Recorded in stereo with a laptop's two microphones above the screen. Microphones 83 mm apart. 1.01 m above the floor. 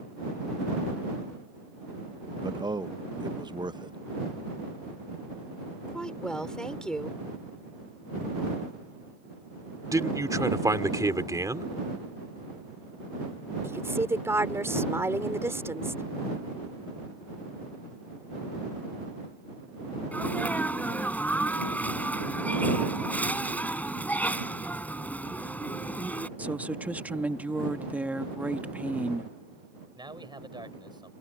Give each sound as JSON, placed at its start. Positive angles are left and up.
{"t": 2.4, "sound": "a man speaking", "side_deg": -70}
{"t": 5.9, "sound": "a woman speaking", "side_deg": 10}
{"t": 9.9, "sound": "a man speaking", "side_deg": -50}
{"t": 13.6, "sound": "a woman speaking", "side_deg": -35}
{"t": 20.1, "sound": "a sneeze", "side_deg": 20}
{"t": 26.4, "sound": "a woman speaking", "side_deg": -20}
{"t": 29.9, "sound": "a man speaking", "side_deg": -75}